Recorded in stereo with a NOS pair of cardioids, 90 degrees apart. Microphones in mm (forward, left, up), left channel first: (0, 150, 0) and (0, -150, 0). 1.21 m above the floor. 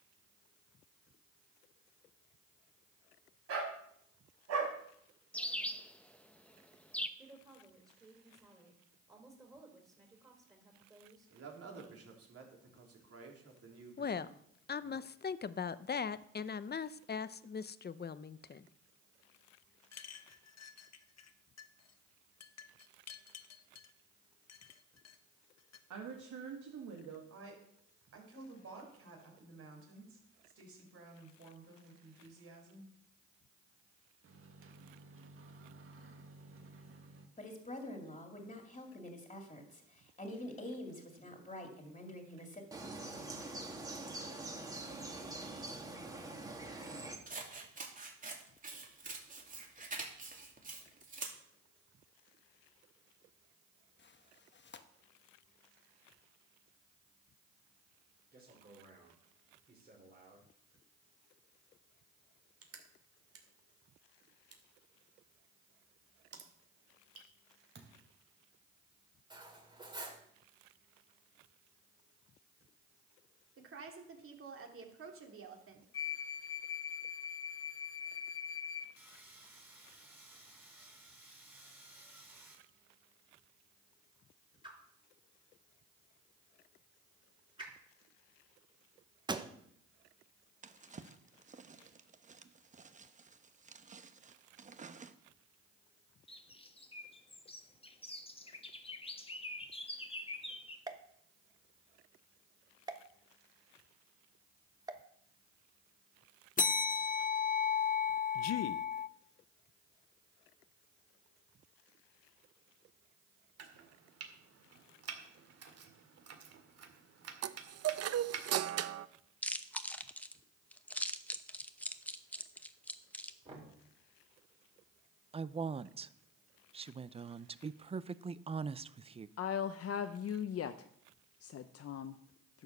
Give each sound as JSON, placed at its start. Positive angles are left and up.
{"t": 3.5, "sound": "a dog barking", "azimuth_deg": -50, "distance_m": 4.0}
{"t": 5.3, "sound": "a bird", "azimuth_deg": 5, "distance_m": 0.8}
{"t": 7.2, "sound": "a woman speaking", "azimuth_deg": -10, "distance_m": 4.0}
{"t": 11.3, "sound": "a man speaking", "azimuth_deg": -50, "distance_m": 3.5}
{"t": 14.0, "sound": "a woman speaking", "azimuth_deg": 35, "distance_m": 0.7}
{"t": 19.9, "sound": "a clink", "azimuth_deg": 60, "distance_m": 1.1}
{"t": 25.9, "sound": "a woman speaking", "azimuth_deg": -70, "distance_m": 2.5}
{"t": 27.3, "sound": "a woman speaking", "azimuth_deg": -50, "distance_m": 5.0}
{"t": 34.2, "sound": "a microwave", "azimuth_deg": -45, "distance_m": 1.8}
{"t": 37.4, "sound": "a woman speaking", "azimuth_deg": 20, "distance_m": 2.5}
{"t": 42.7, "sound": "a bird", "azimuth_deg": -10, "distance_m": 2.0}
{"t": 47.3, "sound": "scissors", "azimuth_deg": -25, "distance_m": 3.0}
{"t": 54.0, "sound": "tearing paper", "azimuth_deg": 40, "distance_m": 1.0}
{"t": 58.3, "sound": "a man speaking", "azimuth_deg": -30, "distance_m": 3.5}
{"t": 62.6, "sound": "crushing", "azimuth_deg": -50, "distance_m": 2.5}
{"t": 67.8, "sound": "a thud", "azimuth_deg": -40, "distance_m": 3.0}
{"t": 69.3, "sound": "cutlery clinking", "azimuth_deg": -15, "distance_m": 2.5}
{"t": 73.6, "sound": "a woman speaking", "azimuth_deg": -45, "distance_m": 2.5}
{"t": 75.9, "sound": "a flute", "azimuth_deg": 45, "distance_m": 0.8}
{"t": 79.0, "sound": "sawing", "azimuth_deg": -5, "distance_m": 4.0}
{"t": 84.6, "sound": "a whoosh", "azimuth_deg": -15, "distance_m": 4.5}
{"t": 89.3, "sound": "a pop", "azimuth_deg": -15, "distance_m": 1.0}
{"t": 90.6, "sound": "a drawer", "azimuth_deg": -25, "distance_m": 0.9}
{"t": 96.3, "sound": "a bird", "azimuth_deg": 20, "distance_m": 1.2}
{"t": 100.9, "sound": "a pop", "azimuth_deg": -15, "distance_m": 1.1}
{"t": 106.6, "sound": "a bell", "azimuth_deg": 25, "distance_m": 0.6}
{"t": 108.3, "sound": "a man speaking", "azimuth_deg": 60, "distance_m": 0.6}
{"t": 113.6, "sound": "chopping", "azimuth_deg": -60, "distance_m": 1.9}
{"t": 117.4, "sound": "a chime", "azimuth_deg": -60, "distance_m": 0.7}
{"t": 119.4, "sound": "chewing", "azimuth_deg": 5, "distance_m": 0.8}
{"t": 123.5, "sound": "knocking", "azimuth_deg": -20, "distance_m": 4.0}
{"t": 125.3, "sound": "a woman speaking", "azimuth_deg": -20, "distance_m": 0.6}
{"t": 129.4, "sound": "a woman speaking", "azimuth_deg": 55, "distance_m": 0.7}